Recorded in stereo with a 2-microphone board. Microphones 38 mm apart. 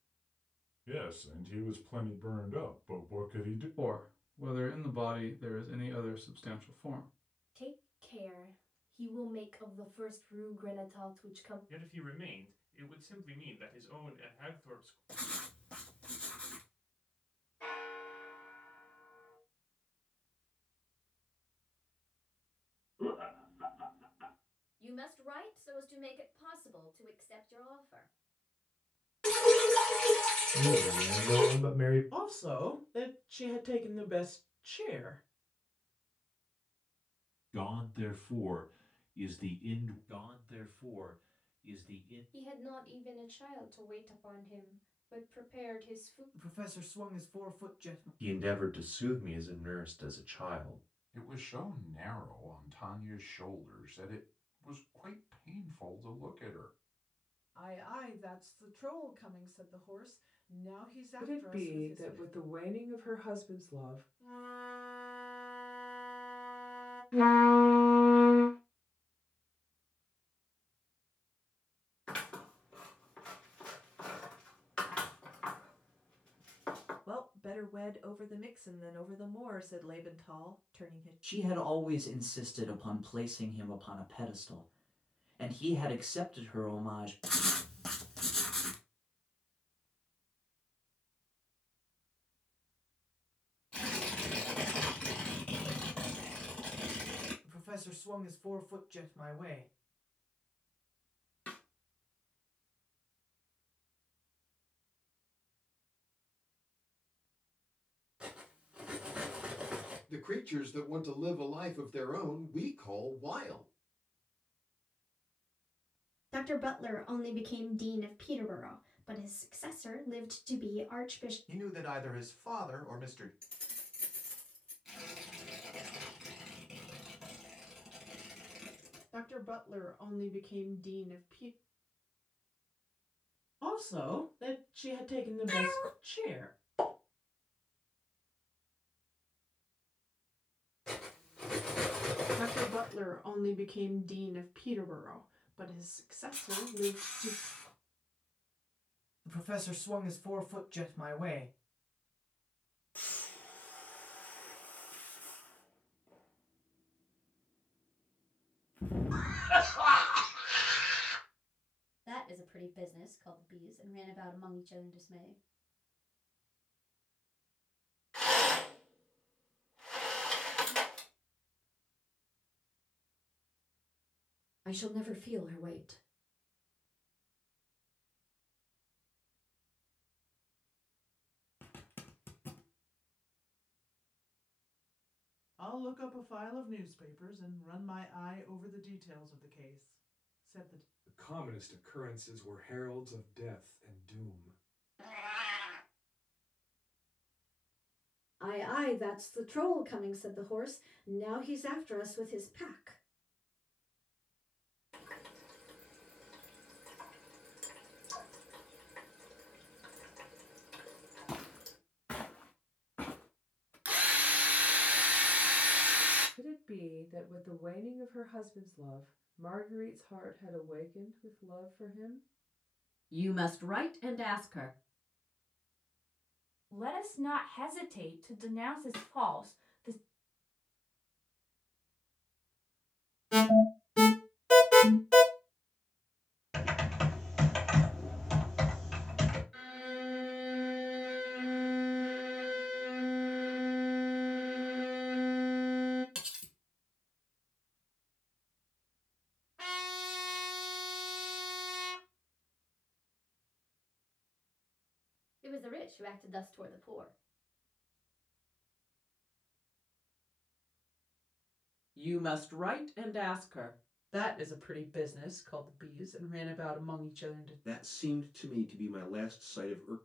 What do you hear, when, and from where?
0.9 s a man speaking: 30° right (ahead or behind), 1.4 m
3.8 s a man speaking: 10° right (ahead or behind), 1.8 m
7.5 s a woman speaking: 20° right (ahead or behind), 1.4 m
11.7 s a man speaking: 15° left (ahead or behind), 1.5 m
15.1 s writing: 30° left (ahead or behind), 1.0 m
17.6 s a bell: 35° left (ahead or behind), 1.8 m
23.0 s laughter: 5° right (ahead or behind), 1.7 m
24.8 s a woman speaking: 25° left (ahead or behind), 1.9 m
29.2 s dripping: 20° left (ahead or behind), 1.4 m
30.5 s a man speaking: 5° right (ahead or behind), 1.2 m
32.1 s a woman speaking: 10° left (ahead or behind), 1.3 m
37.5 s a man speaking: 45° left (ahead or behind), 2 m
40.1 s a man speaking: 25° right (ahead or behind), 1.3 m
42.3 s a woman speaking: 35° left (ahead or behind), 2.0 m
46.3 s a man speaking: 15° right (ahead or behind), 1.1 m
48.2 s a man speaking: 30° right (ahead or behind), 1.2 m
51.1 s a man speaking: 15° left (ahead or behind), 2 m
57.5 s a woman speaking: 5° left (ahead or behind), 2 m
61.2 s a woman speaking: 25° left (ahead or behind), 1.5 m
64.2 s a flute: 20° left (ahead or behind), 1.5 m
67.1 s a trumpet: 30° left (ahead or behind), 0.8 m
72.1 s scissors: 25° left (ahead or behind), 1.7 m
77.1 s a woman speaking: 20° right (ahead or behind), 1.2 m
81.2 s a man speaking: 15° right (ahead or behind), 1.1 m
87.2 s writing: 10° left (ahead or behind), 0.5 m
93.7 s tearing paper: 25° left (ahead or behind), 1.6 m
97.4 s a man speaking: 5° right (ahead or behind), 1.2 m
101.5 s a snare drum: 40° left (ahead or behind), 1.1 m
108.2 s cutlery clinking: 25° right (ahead or behind), 0.9 m
110.1 s a man speaking: 35° left (ahead or behind), 1.8 m
116.3 s a woman speaking: 15° left (ahead or behind), 2 m
121.5 s a man speaking: centre (ahead or behind), 1.4 m
123.4 s keys jangling: 30° left (ahead or behind), 1.7 m
124.8 s tearing paper: 5° right (ahead or behind), 1.6 m
129.1 s a woman speaking: 40° left (ahead or behind), 1.9 m
133.6 s a woman speaking: 15° left (ahead or behind), 1.6 m
135.5 s a cat meowing: 25° left (ahead or behind), 0.7 m
136.8 s a pop: centre (ahead or behind), 1.2 m
140.9 s cutlery clinking: 20° left (ahead or behind), 1.5 m
142.4 s a woman speaking: 20° right (ahead or behind), 1.1 m
146.3 s a camera shutter: 25° left (ahead or behind), 1.2 m
149.2 s a man speaking: 10° left (ahead or behind), 1.5 m
152.9 s breathing: 45° left (ahead or behind), 0.6 m
159.1 s a cough: 20° left (ahead or behind), 1.3 m
162.1 s a woman speaking: 10° left (ahead or behind), 2 m
168.1 s a rattle: 15° left (ahead or behind), 1.4 m
174.7 s a woman speaking: 5° left (ahead or behind), 2 m
181.6 s a zipper: 65° left (ahead or behind), 0.6 m
185.6 s a woman speaking: 5° left (ahead or behind), 1.2 m
191.1 s a man speaking: 25° left (ahead or behind), 1.8 m
195.0 s a cat meowing: 15° right (ahead or behind), 0.6 m
198.4 s a woman speaking: 20° left (ahead or behind), 1.9 m
204.9 s a running tap: 10° left (ahead or behind), 1.4 m
211.3 s footsteps: 10° right (ahead or behind), 0.7 m; by 213.8 s 60° left (ahead or behind), 1.5 m
213.8 s a drill: 40° right (ahead or behind), 0.6 m
216.4 s a woman speaking: centre (ahead or behind), 1.5 m
223.1 s a woman speaking: 10° left (ahead or behind), 1.9 m
226.7 s a woman speaking: 20° left (ahead or behind), 1.8 m
228.9 s a snare drum: 20° left (ahead or behind), 2 m
233.3 s an alarm: 20° left (ahead or behind), 2.5 m
236.5 s typing on a keyboard: 5° left (ahead or behind), 0.7 m
239.5 s a violin: centre (ahead or behind), 1.6 m
246.2 s cutlery clinking: 20° right (ahead or behind), 0.7 m
249.6 s a trumpet: centre (ahead or behind), 1.5 m
255.4 s a woman speaking: 35° left (ahead or behind), 1.3 m
262.0 s a woman speaking: centre (ahead or behind), 2 m
264.1 s a woman speaking: 10° right (ahead or behind), 1.2 m
267.6 s a man speaking: 5° right (ahead or behind), 1.1 m